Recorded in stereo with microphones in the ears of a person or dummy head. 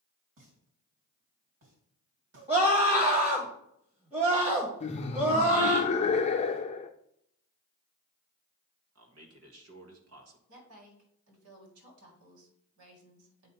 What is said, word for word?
I'll make it as short as possible. Let bake and fill with chopped apples, raisins, and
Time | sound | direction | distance
0.4 | a pop | 65° right (ahead or behind) | 2.5 m
2.5 | a scream | 35° right (ahead or behind) | 1.7 m
4.8 | laughter | 30° left (ahead or behind) | 0.8 m
8.9 | a man speaking | 70° right (ahead or behind) | 1.3 m
10.5 | a woman speaking | 85° right | 2.5 m